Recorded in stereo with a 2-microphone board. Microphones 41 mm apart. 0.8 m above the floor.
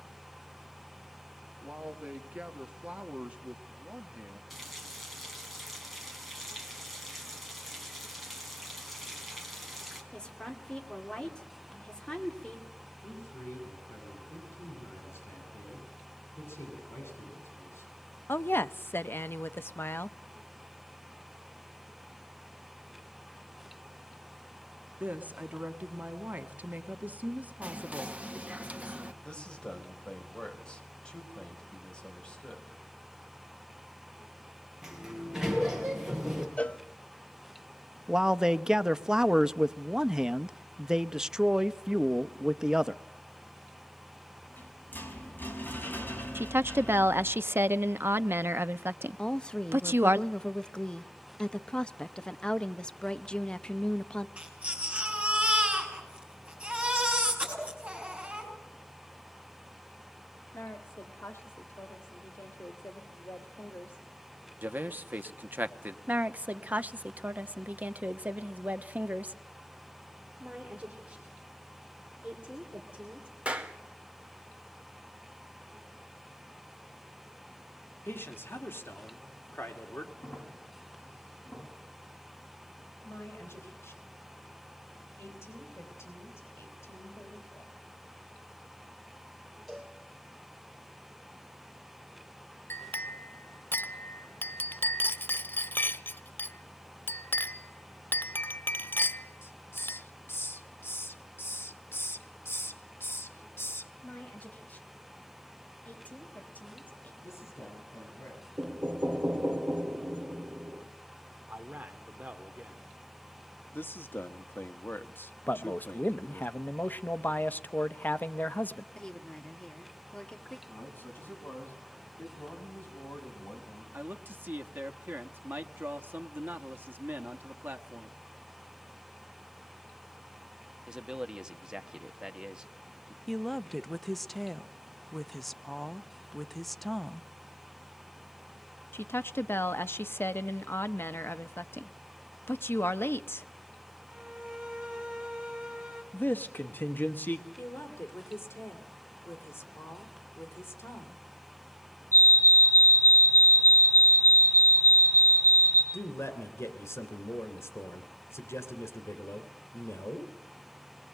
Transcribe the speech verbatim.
while they gather flowers with one hand, his front feet were white, and his hind feet. Oh yes, said Annie with a smile. This I directed my wife to make up as soon as possible. This is done in plain words, too plain to be misunderstood. While they gather flowers with one hand, they destroy fuel with the other. She touched a bell as she said in an odd manner of inflecting. All three but were you bubbling are... over with glee at the prospect of an outing this bright June afternoon upon... Javert's face contracted. Marek slid cautiously toward us and began to exhibit his webbed fingers. My education. eighteen fifteen. Patience Heatherstone, cried Edward. My education. eighteen fifteen to eighteen thirty-four. This is done in plain words. But most women have an emotional bias toward having their husband. But he would neither hear or give credence. I looked to see if their appearance might draw some of the Nautilus's men onto the platform. His ability as executive, that is. He loved it with his tail, with his paw, with his tongue. She touched a bell as she said in an odd manner of inflecting. But you are late. This contingency... He loved it with his tail, with his paw, with his tongue. Do let me get you something more, Miss Thorne, suggested Mister Bigelow. No?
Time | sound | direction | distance
1.6 | a man speaking | 30° right (ahead or behind) | 1.6 m
4.5 | a running tap | 5° right (ahead or behind) | 4 m
10.1 | a woman speaking | 20° left (ahead or behind) | 2.5 m
13.0 | a man speaking | 65° left (ahead or behind) | 6.5 m
18.3 | a woman speaking | 55° left (ahead or behind) | 0.6 m
25.0 | a woman speaking | 40° right (ahead or behind) | 1.7 m
27.6 | whispering | 35° right (ahead or behind) | 1.3 m
29.2 | a man speaking | 20° left (ahead or behind) | 4.5 m
34.8 | a sliding door | 10° right (ahead or behind) | 5 m
36.6 | a cowbell | 30° left (ahead or behind) | 0.8 m
38.1 | a man speaking | 15° right (ahead or behind) | 0.6 m
44.4 | a rattle | 45° left (ahead or behind) | 5 m
46.4 | a woman speaking | 60° right (ahead or behind) | 0.7 m
49.2 | a woman speaking | 20° left (ahead or behind) | 0.7 m
54.4 | a baby crying | 30° right (ahead or behind) | 7 m
60.5 | a woman speaking | 70° left (ahead or behind) | 1.5 m
64.6 | a man speaking | 45° right (ahead or behind) | 1.1 m
66.1 | a woman speaking | 40° right (ahead or behind) | 0.8 m
70.4 | a woman speaking | 30° right (ahead or behind) | 3 m
73.5 | a clap | 30° right (ahead or behind) | 2.5 m
78.0 | a man speaking | 60° left (ahead or behind) | 2.5 m
80.2 | a crack | 45° left (ahead or behind) | 9.5 m
83.0 | a woman speaking | 75° left (ahead or behind) | 3.5 m
89.7 | a cowbell | 5° right (ahead or behind) | 6 m
92.7 | a clink | 55° left (ahead or behind) | 1.1 m
99.4 | a hiss | 65° left (ahead or behind) | 1.0 m
104.0 | a woman speaking | 35° left (ahead or behind) | 4.5 m
107.2 | a man speaking | 80° left | 7.5 m
108.6 | knocking | 45° right (ahead or behind) | 1.9 m
111.5 | a man speaking | 40° right (ahead or behind) | 1.8 m
113.7 | a man speaking | 50° left (ahead or behind) | 1.0 m
115.5 | a man speaking | 40° left (ahead or behind) | 0.7 m
119.0 | a woman speaking | 15° left (ahead or behind) | 1.8 m
120.7 | a man speaking | 45° left (ahead or behind) | 6.5 m
123.9 | a man speaking | 50° right (ahead or behind) | 0.9 m
130.9 | a man speaking | 20° right (ahead or behind) | 1.0 m
133.3 | a woman speaking | centre (ahead or behind) | 0.5 m
138.9 | a woman speaking | 60° left (ahead or behind) | 0.8 m
144.1 | a violin | 25° right (ahead or behind) | 6 m
146.1 | a man speaking | 45° left (ahead or behind) | 1.3 m
147.6 | a woman speaking | 65° left (ahead or behind) | 3 m
152.1 | a fire alarm | 65° left (ahead or behind) | 4 m
155.9 | a man speaking | 80° left | 2.5 m